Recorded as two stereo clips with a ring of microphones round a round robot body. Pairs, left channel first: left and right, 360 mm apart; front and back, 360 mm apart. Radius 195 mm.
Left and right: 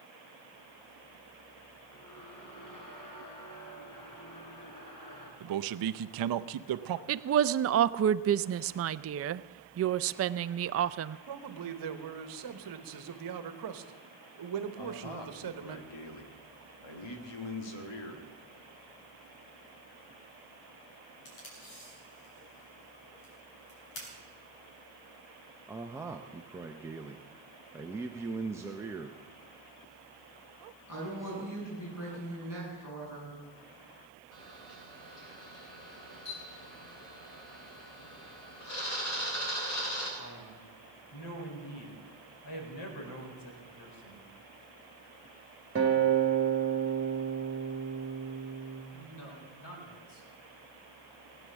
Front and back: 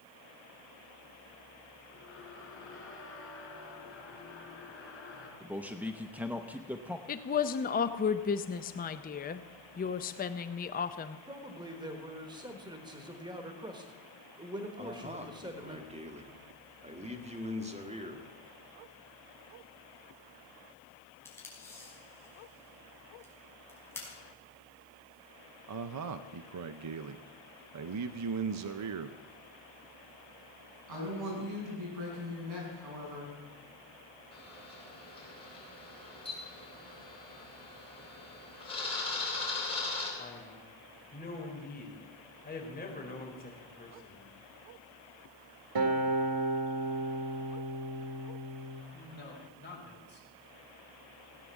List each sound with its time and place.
1.9 s a squeak: 55° left, 3.5 m
5.4 s a man speaking: 95° right, 0.6 m
7.1 s a woman speaking: 55° right, 0.5 m
11.3 s a man speaking: 105° right, 1.2 m
14.8 s a man speaking: 105° left, 2.0 m
21.2 s tape being pulled: 85° left, 5.5 m
25.7 s a man speaking: 170° right, 0.5 m
30.9 s a woman speaking: 145° left, 8 m
34.3 s a camera shutter: 75° left, 7.5 m
40.2 s a man speaking: 65° left, 4.5 m
45.8 s a guitar: 150° right, 1.7 m
48.9 s a man speaking: 60° left, 5 m